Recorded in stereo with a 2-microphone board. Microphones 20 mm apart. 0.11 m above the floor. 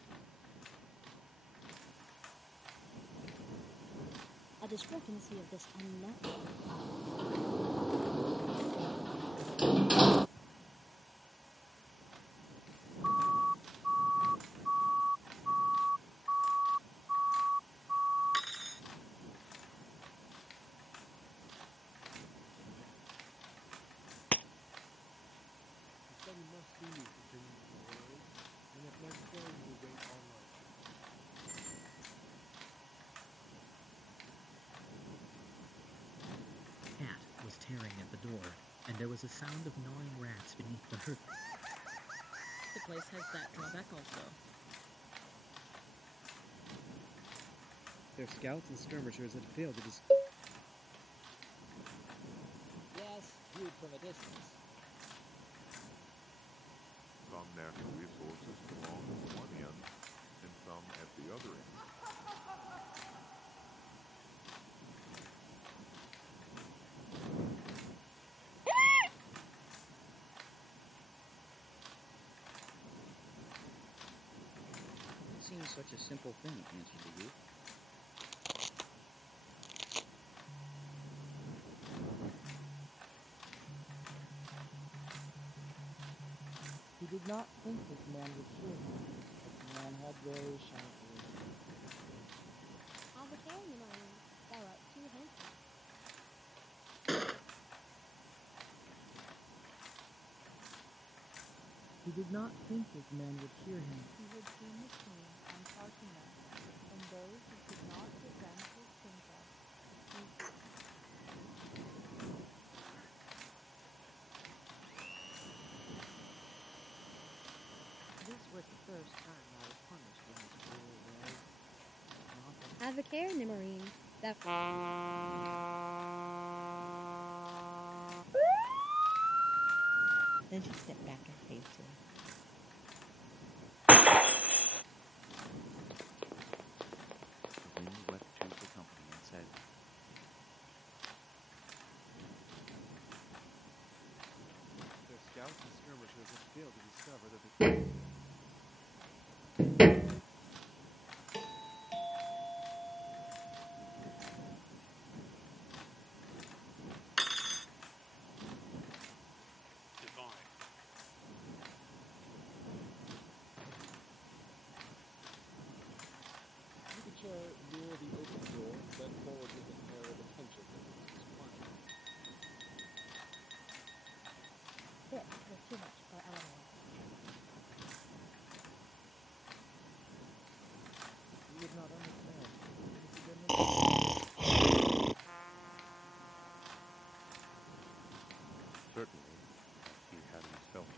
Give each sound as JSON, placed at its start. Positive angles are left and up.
{"t": 4.6, "sound": "a woman speaking", "side_deg": -35}
{"t": 6.2, "sound": "a sliding door", "side_deg": -40}
{"t": 10.4, "sound": "an explosion", "side_deg": 60}
{"t": 13.0, "sound": "a siren", "side_deg": -20}
{"t": 18.3, "sound": "cutlery clinking", "side_deg": 30}
{"t": 24.3, "sound": "breaking glass", "side_deg": 65}
{"t": 26.1, "sound": "a man speaking", "side_deg": -50}
{"t": 31.5, "sound": "a bicycle bell", "side_deg": 0}
{"t": 37.0, "sound": "a man speaking", "side_deg": -25}
{"t": 41.3, "sound": "laughter", "side_deg": -30}
{"t": 42.8, "sound": "a woman speaking", "side_deg": 25}
{"t": 48.2, "sound": "a man speaking", "side_deg": -45}
{"t": 50.1, "sound": "a cowbell", "side_deg": 55}
{"t": 52.9, "sound": "a man speaking", "side_deg": 20}
{"t": 57.3, "sound": "a man speaking", "side_deg": -15}
{"t": 61.7, "sound": "laughter", "side_deg": 25}
{"t": 68.7, "sound": "a baby crying", "side_deg": -55}
{"t": 75.3, "sound": "a man speaking", "side_deg": 45}
{"t": 78.2, "sound": "crushing", "side_deg": -10}
{"t": 80.5, "sound": "a phone buzzing", "side_deg": 75}
{"t": 87.0, "sound": "a woman speaking", "side_deg": -60}
{"t": 93.2, "sound": "a woman speaking", "side_deg": -30}
{"t": 97.1, "sound": "a gunshot", "side_deg": 0}
{"t": 102.0, "sound": "a woman speaking", "side_deg": -15}
{"t": 104.2, "sound": "a woman speaking", "side_deg": -65}
{"t": 110.4, "sound": "a squeak", "side_deg": -35}
{"t": 114.8, "sound": "a blender", "side_deg": 5}
{"t": 118.2, "sound": "a woman speaking", "side_deg": 50}
{"t": 122.8, "sound": "a woman speaking", "side_deg": -50}
{"t": 124.4, "sound": "a trumpet", "side_deg": 5}
{"t": 128.3, "sound": "a siren", "side_deg": -65}
{"t": 130.5, "sound": "a woman speaking", "side_deg": 20}
{"t": 133.9, "sound": "breaking glass", "side_deg": -70}
{"t": 135.9, "sound": "running footsteps", "side_deg": -90}
{"t": 137.6, "sound": "a man speaking", "side_deg": 35}
{"t": 141.0, "sound": "a finger snap", "side_deg": -35}
{"t": 145.1, "sound": "a man speaking", "side_deg": 25}
{"t": 147.6, "sound": "tapping", "side_deg": -55}
{"t": 151.3, "sound": "a doorbell", "side_deg": 40}
{"t": 157.2, "sound": "cutlery clinking", "side_deg": 5}
{"t": 160.0, "sound": "a man speaking", "side_deg": -20}
{"t": 163.6, "sound": "an explosion", "side_deg": -75}
{"t": 166.9, "sound": "a man speaking", "side_deg": -65}
{"t": 171.9, "sound": "tapping", "side_deg": -55}
{"t": 175.1, "sound": "a woman speaking", "side_deg": 80}
{"t": 181.5, "sound": "a man speaking", "side_deg": 55}
{"t": 183.5, "sound": "snoring", "side_deg": 30}
{"t": 185.2, "sound": "a trumpet", "side_deg": 55}
{"t": 188.9, "sound": "a man speaking", "side_deg": 55}